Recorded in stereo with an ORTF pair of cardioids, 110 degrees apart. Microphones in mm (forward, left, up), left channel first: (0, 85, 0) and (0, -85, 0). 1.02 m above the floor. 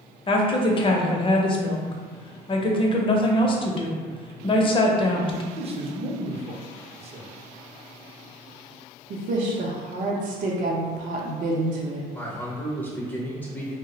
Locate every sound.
0.3 s a woman speaking: 30° left, 0.6 m
5.5 s a man speaking: 40° right, 0.6 m
9.1 s a woman speaking: 50° right, 0.6 m
12.1 s a man speaking: 10° left, 0.5 m